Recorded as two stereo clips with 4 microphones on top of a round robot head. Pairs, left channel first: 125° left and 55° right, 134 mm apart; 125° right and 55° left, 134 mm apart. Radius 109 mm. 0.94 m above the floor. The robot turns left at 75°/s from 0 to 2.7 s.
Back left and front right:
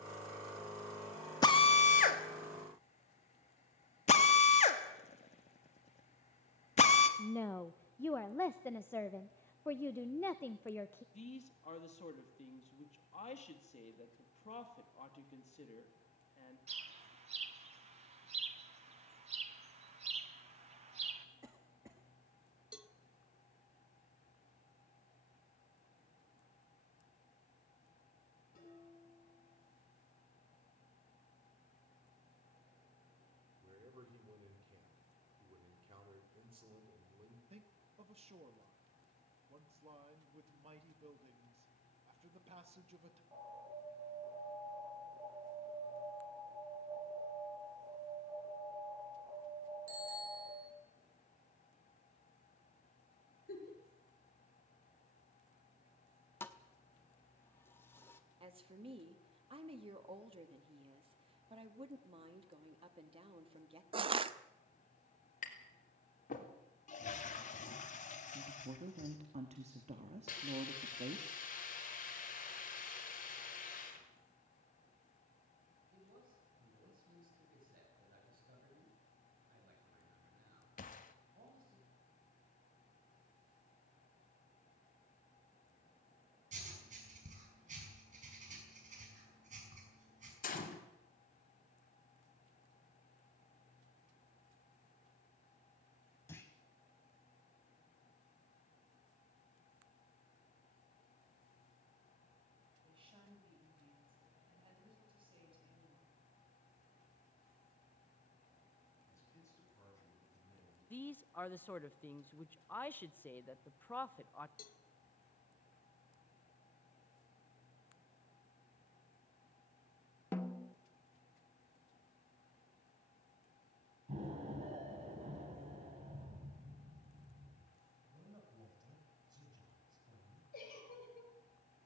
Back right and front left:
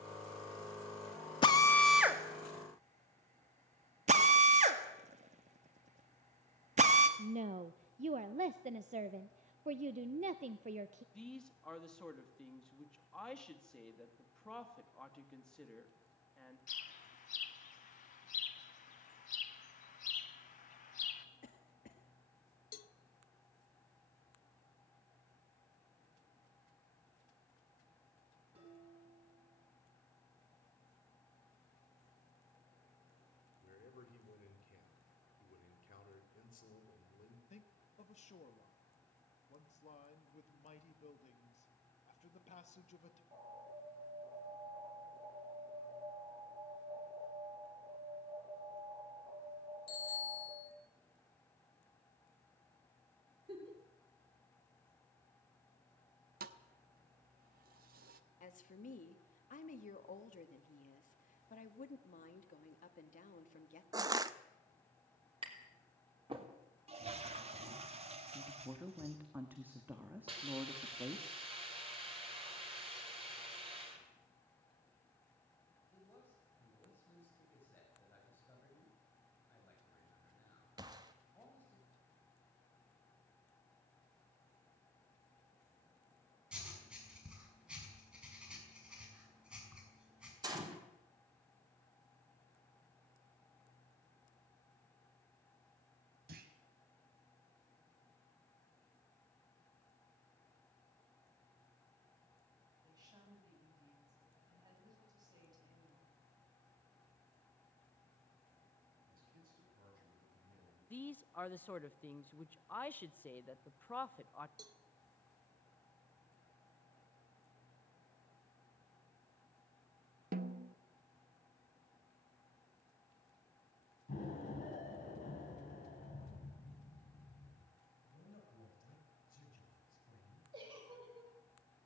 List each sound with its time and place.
1.4 s a drill: 175° right, 1.7 m; by 7.1 s 90° left, 1.7 m
7.2 s a woman speaking: 50° left, 0.7 m
11.1 s a man speaking: 155° left, 2.5 m
16.7 s a bird: 100° right, 1.5 m
21.4 s a cough: 125° right, 1.6 m
22.7 s a cowbell: 140° right, 0.6 m
28.5 s dishes clattering: 105° left, 7 m
33.6 s a man speaking: 105° right, 3.5 m
37.5 s a man speaking: 95° right, 1.8 m
43.3 s an alarm: straight ahead, 8.5 m
49.9 s a bicycle bell: 75° right, 5.5 m
53.5 s a giggle: 110° left, 7 m
56.4 s a thud: 50° left, 0.9 m
58.4 s a woman speaking: 105° right, 1.9 m
63.9 s crushing: 5° right, 0.7 m
65.4 s tapping: 105° left, 3.5 m
66.9 s a toilet flushing: 100° left, 1.9 m
68.3 s a woman speaking: 20° right, 1.7 m
70.3 s a hiss: 105° left, 4 m
75.9 s a man speaking: 45° right, 7 m
80.8 s a gunshot: 115° left, 1.6 m
86.5 s writing: 25° right, 6 m
90.4 s a gunshot: 115° left, 3.5 m
96.3 s a clunk: 50° left, 1.5 m
102.8 s a woman speaking: 5° right, 7 m
109.1 s a man speaking: 55° left, 9.5 m
110.9 s a man speaking: straight behind, 0.7 m
114.6 s a cowbell: 115° left, 0.9 m
120.3 s a snare drum: 50° left, 1.0 m
124.1 s an explosion: 95° right, 6.5 m
128.0 s a man speaking: 110° right, 4 m
130.5 s a giggle: 110° left, 7.5 m